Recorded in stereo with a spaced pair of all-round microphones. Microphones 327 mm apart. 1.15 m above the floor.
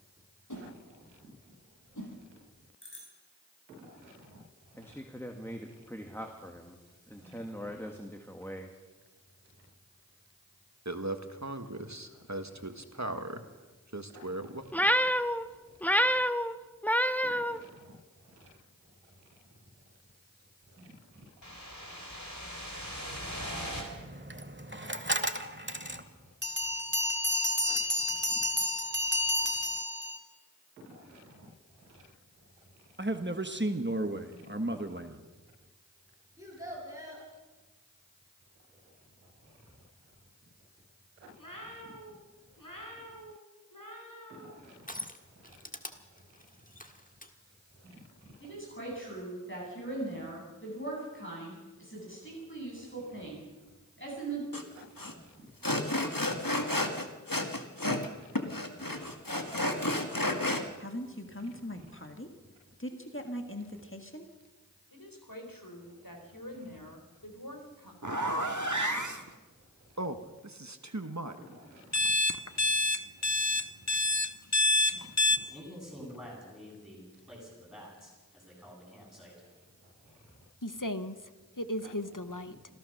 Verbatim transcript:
And she could have made it pretty hot for him in ten or a dozen different ways. It left Congress as to its power just where it was. Meow, meow, meow. I have never seen Norway, our motherland. You go, girl. It is quite true that here and there, the dwarf kind is a distinctly useful thing, as in the Haven't you come to my party? Did you get my invitation? It is quite true that here and there, the dwarf comes. Oh, this is too much. You can seem glad to leave the place of the bats, as they call the campsite. He sings. It is his delight.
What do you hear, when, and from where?
0.5 s a whoosh: 65° left (ahead or behind), 6.5 m
2.8 s a bicycle bell: 40° left (ahead or behind), 6.5 m
4.8 s a man speaking: 5° left (ahead or behind), 1.6 m
10.8 s a man speaking: 55° right (ahead or behind), 1.6 m
14.7 s a cat meowing: 5° left (ahead or behind), 0.7 m
21.4 s a whoosh: 55° left (ahead or behind), 3.5 m
23.9 s a dropped coin: 35° right (ahead or behind), 1.2 m
26.4 s a bell: 60° right (ahead or behind), 2.5 m
33.0 s a man speaking: 35° right (ahead or behind), 1.2 m
36.4 s a child speaking: 10° right (ahead or behind), 9.5 m
41.4 s a cat meowing: 75° left (ahead or behind), 6 m
44.9 s crushing: 25° left (ahead or behind), 1.4 m
48.4 s a woman speaking: 35° left (ahead or behind), 9.5 m
54.5 s sawing: 90° left, 1.6 m
60.8 s a woman speaking: 40° left (ahead or behind), 1.7 m
64.9 s a woman speaking: 85° left, 4 m
68.0 s a zipper: 60° right (ahead or behind), 1.6 m
70.0 s a man speaking: 55° right (ahead or behind), 1.1 m
71.9 s an alarm clock: 55° left (ahead or behind), 0.8 m
75.5 s a man speaking: centre (ahead or behind), 9.5 m
80.6 s a woman speaking: 70° left (ahead or behind), 1.1 m